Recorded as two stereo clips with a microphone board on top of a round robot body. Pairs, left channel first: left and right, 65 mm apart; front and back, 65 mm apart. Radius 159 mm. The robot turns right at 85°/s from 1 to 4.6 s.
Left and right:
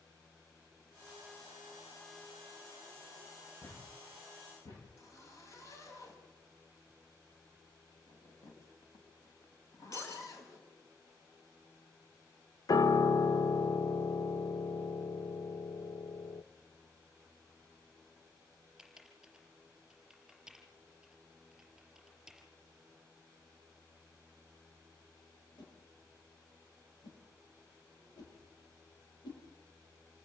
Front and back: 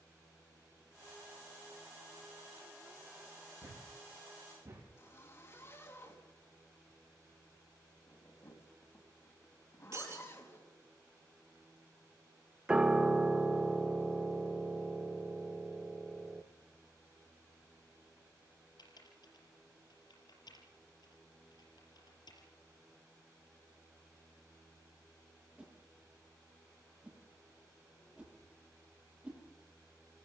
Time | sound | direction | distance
3.6 | a thud | 45° left | 9.5 m
5.0 | a zipper | 50° left | 5 m
9.9 | breaking glass | 135° left | 7 m
12.7 | a piano | 105° left | 1.0 m
18.8 | typing on a keyboard | 5° right | 4.5 m
25.6 | a whoosh | 110° left | 8.5 m